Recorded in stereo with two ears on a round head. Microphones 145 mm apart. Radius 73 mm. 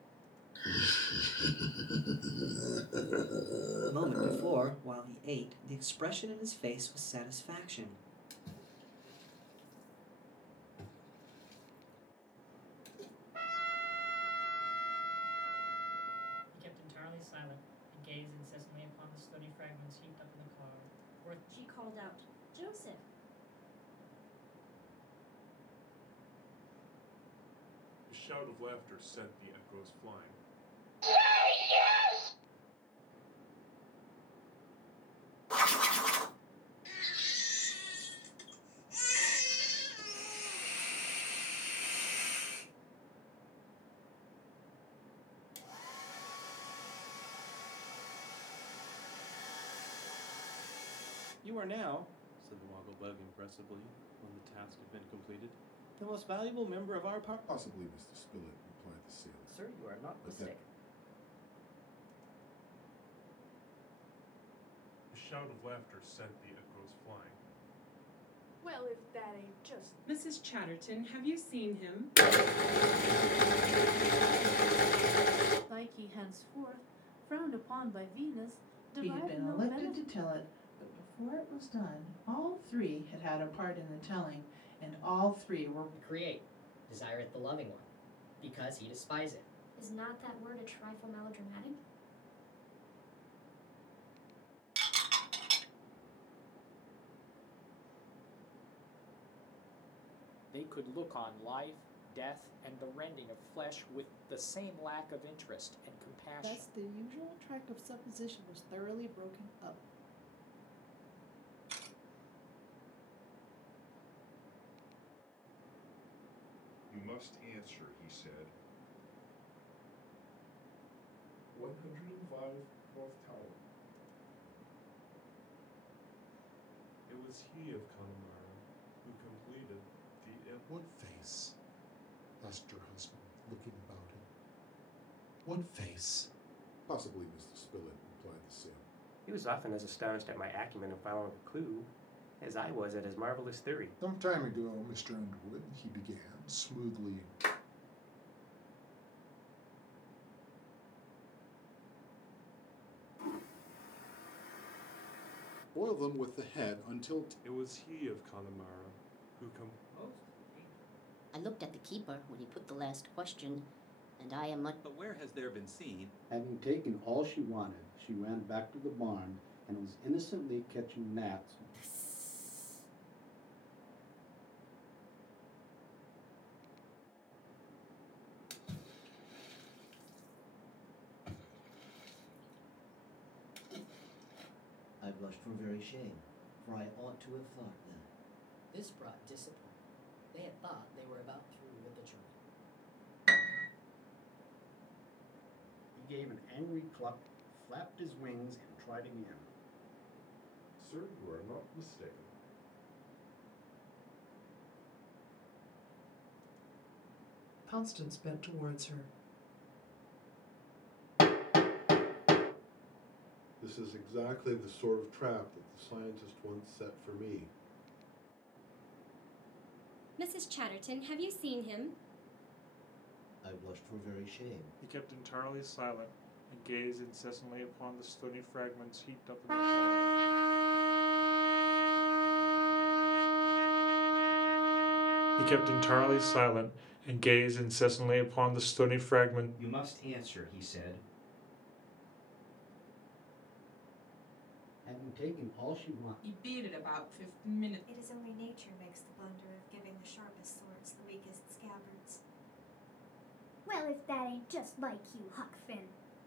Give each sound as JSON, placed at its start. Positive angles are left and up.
{"t": 0.6, "sound": "laughter", "side_deg": 15, "distance_m": 1.0}
{"t": 3.9, "sound": "a man speaking", "side_deg": -40, "distance_m": 1.3}
{"t": 8.3, "sound": "a splash", "side_deg": 25, "distance_m": 2.0}
{"t": 13.3, "sound": "a trumpet", "side_deg": -60, "distance_m": 1.6}
{"t": 16.5, "sound": "a man speaking", "side_deg": -60, "distance_m": 2.5}
{"t": 21.5, "sound": "a woman speaking", "side_deg": -20, "distance_m": 1.4}
{"t": 28.1, "sound": "a man speaking", "side_deg": -35, "distance_m": 1.3}
{"t": 31.0, "sound": "a scream", "side_deg": -45, "distance_m": 1.5}
{"t": 35.5, "sound": "writing", "side_deg": 5, "distance_m": 1.3}
{"t": 36.9, "sound": "a baby crying", "side_deg": 45, "distance_m": 2.5}
{"t": 40.1, "sound": "a hiss", "side_deg": 55, "distance_m": 3.5}
{"t": 45.5, "sound": "a hair dryer", "side_deg": 25, "distance_m": 1.0}
{"t": 51.4, "sound": "a man speaking", "side_deg": -35, "distance_m": 0.9}
{"t": 57.5, "sound": "a man speaking", "side_deg": 55, "distance_m": 3.0}
{"t": 59.5, "sound": "a man speaking", "side_deg": -10, "distance_m": 1.4}
{"t": 65.1, "sound": "a man speaking", "side_deg": 20, "distance_m": 2.5}
{"t": 68.6, "sound": "a woman speaking", "side_deg": -10, "distance_m": 1.5}
{"t": 70.1, "sound": "a woman speaking", "side_deg": 55, "distance_m": 2.5}
{"t": 72.2, "sound": "a drill", "side_deg": 60, "distance_m": 0.8}
{"t": 75.7, "sound": "a woman speaking", "side_deg": -20, "distance_m": 1.0}
{"t": 79.0, "sound": "a woman speaking", "side_deg": 60, "distance_m": 3.0}
{"t": 86.0, "sound": "a man speaking", "side_deg": 45, "distance_m": 4.0}
{"t": 89.8, "sound": "a woman speaking", "side_deg": 35, "distance_m": 3.0}
{"t": 94.8, "sound": "dishes clattering", "side_deg": -40, "distance_m": 1.0}
{"t": 100.5, "sound": "a man speaking", "side_deg": 25, "distance_m": 0.7}
{"t": 106.4, "sound": "a woman speaking", "side_deg": -40, "distance_m": 0.8}
{"t": 111.7, "sound": "a camera shutter", "side_deg": -45, "distance_m": 1.9}
{"t": 116.9, "sound": "a man speaking", "side_deg": 60, "distance_m": 4.0}
{"t": 121.5, "sound": "a man speaking", "side_deg": 55, "distance_m": 3.5}
{"t": 127.1, "sound": "a man speaking", "side_deg": 40, "distance_m": 3.0}
{"t": 130.7, "sound": "a man speaking", "side_deg": -20, "distance_m": 1.1}
{"t": 135.4, "sound": "a man speaking", "side_deg": 25, "distance_m": 2.0}
{"t": 136.9, "sound": "a man speaking", "side_deg": 35, "distance_m": 0.8}
{"t": 139.3, "sound": "a man speaking", "side_deg": -20, "distance_m": 1.0}
{"t": 144.0, "sound": "a man speaking", "side_deg": -25, "distance_m": 0.9}
{"t": 147.4, "sound": "a clap", "side_deg": 50, "distance_m": 1.7}
{"t": 153.2, "sound": "a toilet flushing", "side_deg": 70, "distance_m": 0.7}
{"t": 155.8, "sound": "a man speaking", "side_deg": 35, "distance_m": 0.8}
{"t": 157.4, "sound": "a man speaking", "side_deg": 0, "distance_m": 0.7}
{"t": 159.8, "sound": "a man speaking", "side_deg": 50, "distance_m": 3.5}
{"t": 161.3, "sound": "a woman speaking", "side_deg": -5, "distance_m": 0.8}
{"t": 164.8, "sound": "a man speaking", "side_deg": 5, "distance_m": 0.7}
{"t": 166.3, "sound": "a man speaking", "side_deg": -25, "distance_m": 1.0}
{"t": 171.7, "sound": "a hiss", "side_deg": 0, "distance_m": 1.1}
{"t": 178.5, "sound": "a splash", "side_deg": 5, "distance_m": 2.0}
{"t": 185.0, "sound": "a man speaking", "side_deg": 60, "distance_m": 3.0}
{"t": 188.7, "sound": "a man speaking", "side_deg": -35, "distance_m": 1.5}
{"t": 193.3, "sound": "a piano", "side_deg": -75, "distance_m": 1.3}
{"t": 196.0, "sound": "a man speaking", "side_deg": 70, "distance_m": 3.0}
{"t": 200.8, "sound": "a man speaking", "side_deg": 50, "distance_m": 2.0}
{"t": 207.7, "sound": "a woman speaking", "side_deg": 60, "distance_m": 3.0}
{"t": 211.2, "sound": "hammering", "side_deg": 65, "distance_m": 2.0}
{"t": 213.6, "sound": "a man speaking", "side_deg": -55, "distance_m": 2.0}
{"t": 220.2, "sound": "a woman speaking", "side_deg": -35, "distance_m": 0.9}
{"t": 223.4, "sound": "a man speaking", "side_deg": 50, "distance_m": 2.5}
{"t": 224.8, "sound": "a man speaking", "side_deg": 25, "distance_m": 0.8}
{"t": 229.5, "sound": "a trumpet", "side_deg": -25, "distance_m": 0.7}
{"t": 235.4, "sound": "a man speaking", "side_deg": 0, "distance_m": 0.9}
{"t": 239.6, "sound": "a man speaking", "side_deg": 65, "distance_m": 2.0}
{"t": 244.8, "sound": "a man speaking", "side_deg": 40, "distance_m": 3.5}
{"t": 246.2, "sound": "a woman speaking", "side_deg": 60, "distance_m": 3.5}
{"t": 247.9, "sound": "a woman speaking", "side_deg": 40, "distance_m": 4.0}
{"t": 253.7, "sound": "a woman speaking", "side_deg": 15, "distance_m": 0.9}